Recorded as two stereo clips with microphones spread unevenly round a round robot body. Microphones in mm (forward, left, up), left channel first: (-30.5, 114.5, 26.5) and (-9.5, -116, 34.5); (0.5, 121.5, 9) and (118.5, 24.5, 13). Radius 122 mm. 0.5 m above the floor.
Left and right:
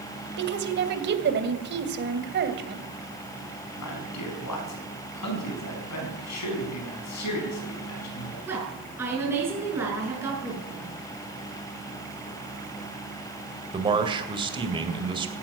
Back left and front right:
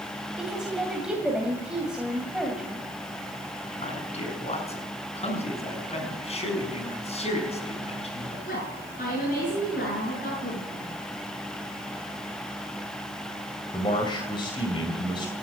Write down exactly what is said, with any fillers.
Because you never give them any peace or encouragement. My dear Watson, clumsy as I've been, surely being seriously imagined. Well, I am amazingly glad I have got rid of them. The marsh was steaming in the spring.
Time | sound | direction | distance
0.4 | a woman speaking | 125° right | 2 m
3.8 | a man speaking | 95° left | 5.5 m
8.5 | a woman speaking | 165° right | 7 m
13.7 | a man speaking | 155° right | 2.5 m